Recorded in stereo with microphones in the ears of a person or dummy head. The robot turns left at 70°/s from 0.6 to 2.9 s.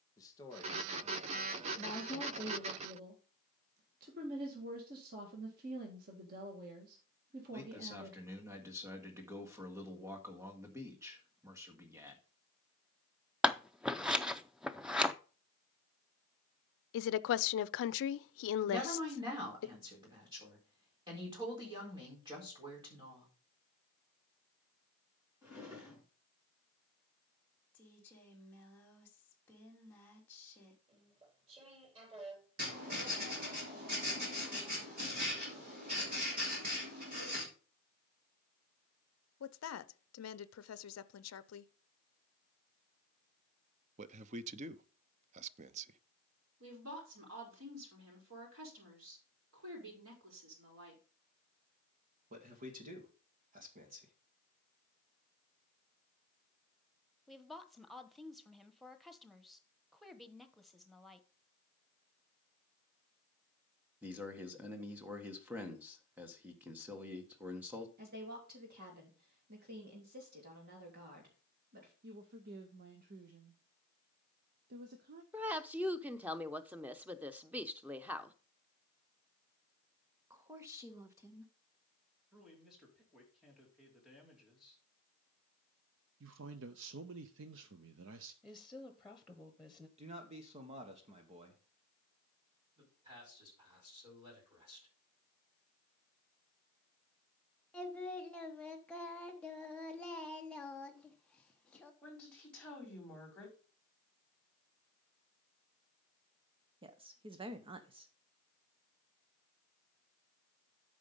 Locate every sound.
0.2 s a man speaking: 25° left, 2.0 m; by 2.8 s 125° right, 2.0 m
1.8 s a woman speaking: 35° left, 1.9 m; by 8.2 s 45° right, 1.9 m
7.5 s a man speaking: 25° right (ahead or behind), 1.7 m
13.4 s scissors: centre (ahead or behind), 0.5 m
16.9 s a woman speaking: 75° left (ahead or behind), 0.5 m
18.7 s a woman speaking: 25° right (ahead or behind), 4.5 m
25.4 s a drawer: 20° right (ahead or behind), 5 m
27.7 s a woman speaking: 5° left (ahead or behind), 2.5 m
30.9 s chewing: 30° right (ahead or behind), 3.5 m
32.6 s writing: 55° right (ahead or behind), 3 m
39.4 s a woman speaking: 70° left (ahead or behind), 0.6 m
44.0 s a man speaking: 35° right (ahead or behind), 0.6 m
46.6 s a woman speaking: 75° right (ahead or behind), 4.5 m
52.3 s a man speaking: 50° right (ahead or behind), 2 m
57.3 s a woman speaking: 5° left (ahead or behind), 1.1 m
64.0 s a man speaking: 10° right (ahead or behind), 1.3 m
68.0 s a woman speaking: 55° right (ahead or behind), 3.5 m
72.0 s a woman speaking: 55° right (ahead or behind), 0.8 m
75.3 s a woman speaking: 5° right (ahead or behind), 0.8 m
80.3 s a woman speaking: 20° right (ahead or behind), 1.2 m
82.3 s a man speaking: 5° right (ahead or behind), 3 m
86.2 s a man speaking: 60° right (ahead or behind), 0.7 m
88.4 s a woman speaking: 5° left (ahead or behind), 1.0 m
90.0 s a man speaking: 35° right (ahead or behind), 1.2 m
92.8 s a man speaking: 30° right (ahead or behind), 5 m
97.7 s singing: centre (ahead or behind), 1.1 m
102.0 s a woman speaking: centre (ahead or behind), 5 m
106.8 s a woman speaking: 30° right (ahead or behind), 0.7 m